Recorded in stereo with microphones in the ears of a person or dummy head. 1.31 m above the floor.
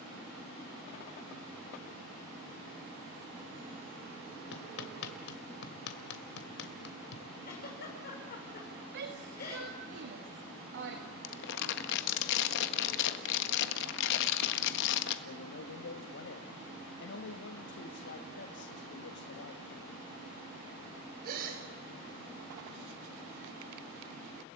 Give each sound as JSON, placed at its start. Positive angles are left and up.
{"t": 4.5, "sound": "hammering", "side_deg": 65, "distance_m": 2.5}
{"t": 7.5, "sound": "a giggle", "side_deg": 50, "distance_m": 6.0}
{"t": 8.9, "sound": "a shout", "side_deg": -60, "distance_m": 1.9}
{"t": 11.2, "sound": "crumpling", "side_deg": 70, "distance_m": 1.7}
{"t": 15.2, "sound": "a man speaking", "side_deg": 60, "distance_m": 1.7}
{"t": 21.2, "sound": "a gasp", "side_deg": -50, "distance_m": 6.5}